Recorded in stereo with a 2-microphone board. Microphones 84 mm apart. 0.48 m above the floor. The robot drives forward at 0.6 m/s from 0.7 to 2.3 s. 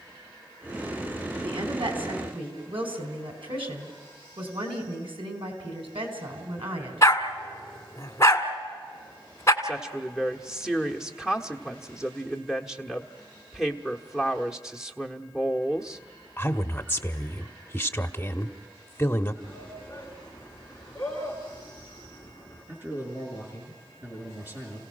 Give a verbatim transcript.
At the end of that second week, Wilson, the electrician, was one evening sitting by Peter's bedside when I entered. Such were the very serious consequences of the invention of paper flowers to swim in bowls. I would not spare you, he struck in, filling up. After a little more walking and a little more silence,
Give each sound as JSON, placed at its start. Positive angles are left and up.
{"t": 1.4, "sound": "a woman speaking", "side_deg": -75, "distance_m": 4.0}
{"t": 7.0, "sound": "a dog barking", "side_deg": 30, "distance_m": 1.5}
{"t": 9.6, "sound": "a woman speaking", "side_deg": -5, "distance_m": 1.2}
{"t": 16.4, "sound": "a woman speaking", "side_deg": 20, "distance_m": 0.9}
{"t": 19.4, "sound": "a shout", "side_deg": 15, "distance_m": 5.0}
{"t": 22.7, "sound": "a man speaking", "side_deg": -20, "distance_m": 6.5}